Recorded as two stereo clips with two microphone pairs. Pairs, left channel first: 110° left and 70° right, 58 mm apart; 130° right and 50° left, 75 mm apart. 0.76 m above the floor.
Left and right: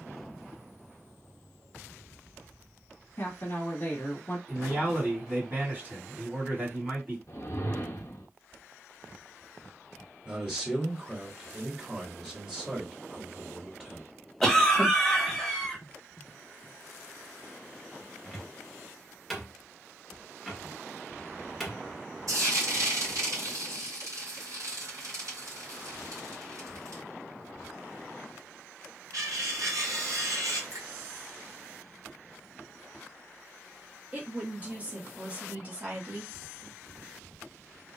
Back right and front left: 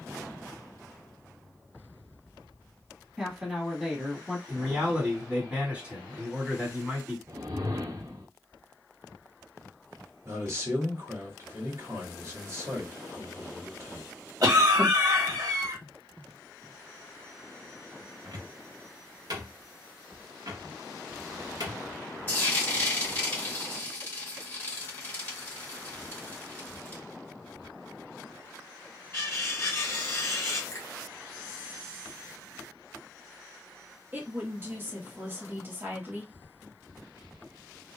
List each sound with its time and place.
3.2 s a woman speaking: 135° left, 1.3 m
4.5 s a man speaking: 15° right, 1.7 m
7.3 s a whoosh: 80° left, 0.7 m
10.2 s a man speaking: 10° left, 1.7 m
14.4 s a cough: 30° left, 1.5 m
18.2 s a cupboard door: 25° left, 1.0 m
22.3 s frying: 65° right, 2 m
29.1 s cutlery clinking: 75° right, 1.9 m
30.7 s a finger snap: 75° right, 1.3 m
34.1 s a woman speaking: 10° right, 1.5 m